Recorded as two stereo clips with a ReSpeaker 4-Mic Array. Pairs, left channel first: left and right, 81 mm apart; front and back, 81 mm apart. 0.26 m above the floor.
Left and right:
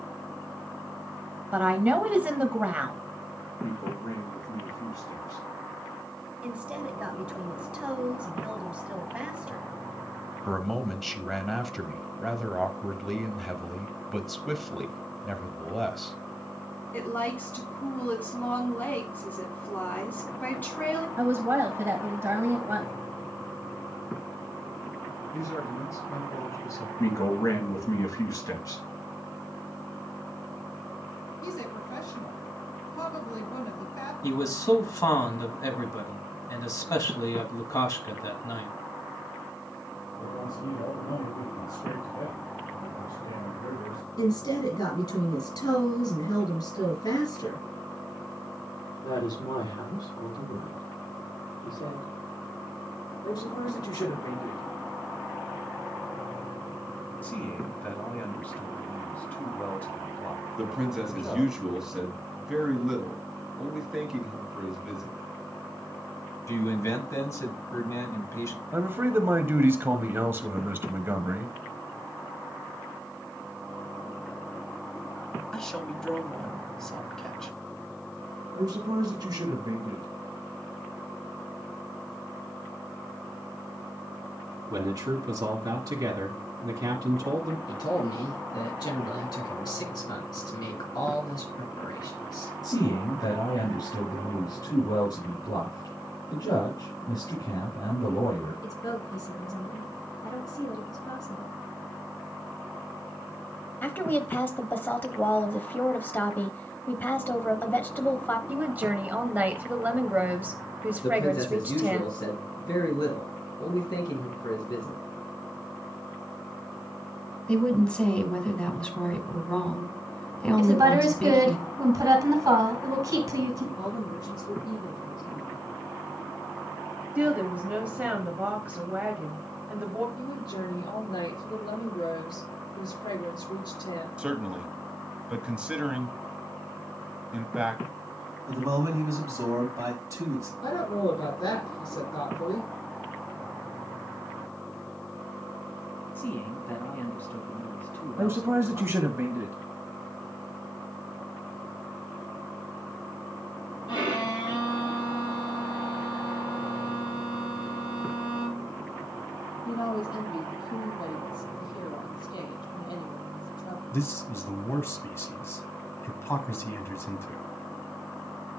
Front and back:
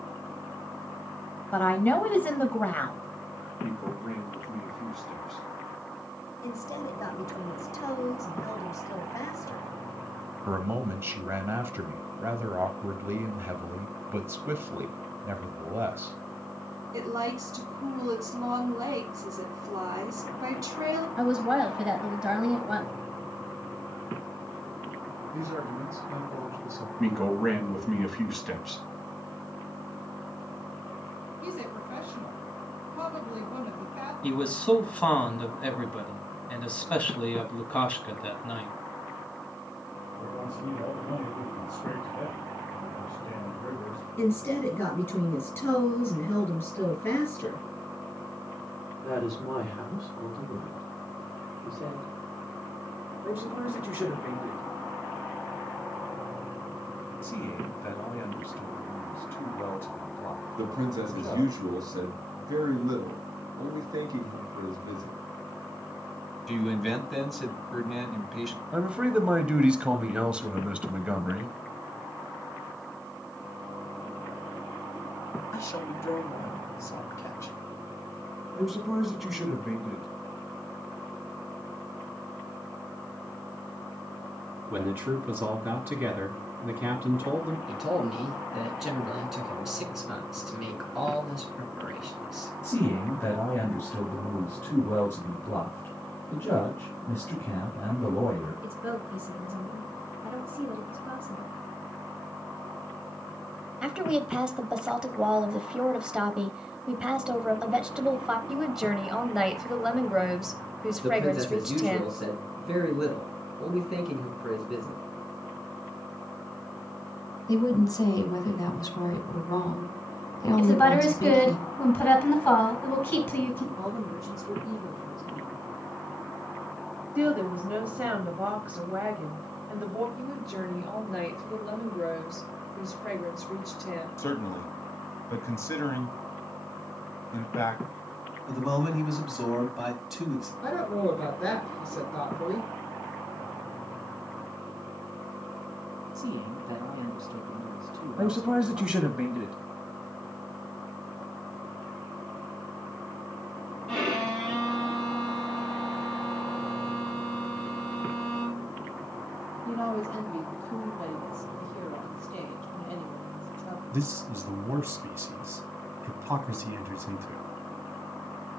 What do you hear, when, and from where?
1.5 s a woman speaking: 40° right, 1.1 m
3.6 s a man speaking: 90° left, 2.5 m
6.4 s a woman speaking: 20° right, 1.6 m
10.4 s a man speaking: 175° left, 1.0 m
16.9 s a woman speaking: 150° left, 2.5 m
21.2 s a woman speaking: 110° right, 1.8 m
25.3 s a man speaking: 130° left, 3 m
27.0 s a man speaking: 85° left, 2 m
31.4 s a woman speaking: 115° left, 2.5 m
34.2 s a man speaking: 70° left, 1.6 m
40.2 s a man speaking: 65° left, 3 m
44.2 s a woman speaking: 70° left, 4 m
49.0 s a woman speaking: 90° left, 6 m
53.2 s a man speaking: 110° left, 4 m
57.2 s a man speaking: 40° left, 1.6 m
60.6 s a man speaking: 175° right, 2 m
66.5 s a man speaking: 90° left, 1.5 m
68.7 s a man speaking: 115° right, 1.0 m
75.5 s a woman speaking: 10° left, 1.3 m
78.5 s a man speaking: 90° right, 2 m
84.7 s a man speaking: 120° right, 1.8 m
87.7 s a man speaking: 95° left, 3.5 m
92.6 s a man speaking: 70° left, 4 m
98.6 s a woman speaking: 115° left, 3 m
103.8 s a woman speaking: 115° left, 1.0 m
108.5 s a woman speaking: 105° right, 0.9 m
111.0 s a man speaking: 95° left, 2.5 m
117.5 s a woman speaking: 15° left, 1.5 m
120.6 s a woman speaking: 65° right, 2.5 m
123.8 s a woman speaking: 90° left, 4.5 m
127.2 s a woman speaking: 135° right, 1.3 m
130.2 s a woman speaking: 85° left, 4.5 m
134.2 s a man speaking: 20° right, 1.1 m
138.5 s a man speaking: 95° right, 2.0 m
140.6 s a woman speaking: 80° left, 3.5 m
146.2 s a man speaking: 155° left, 2 m
148.2 s a man speaking: 110° right, 1.8 m
153.9 s a violin: 80° left, 3 m
159.7 s a woman speaking: 80° left, 6.5 m
163.9 s a man speaking: 135° left, 1.3 m